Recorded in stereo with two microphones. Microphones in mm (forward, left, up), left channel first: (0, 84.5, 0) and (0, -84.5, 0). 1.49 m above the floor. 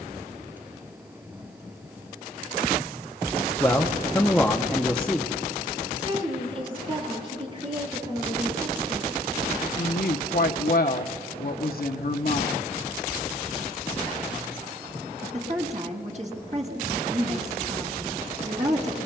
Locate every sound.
3.6 s a man speaking: 10° left (ahead or behind), 0.7 m
6.0 s a woman speaking: 30° right (ahead or behind), 3.5 m
9.8 s a woman speaking: 65° left (ahead or behind), 0.8 m
15.2 s a woman speaking: 45° right (ahead or behind), 3 m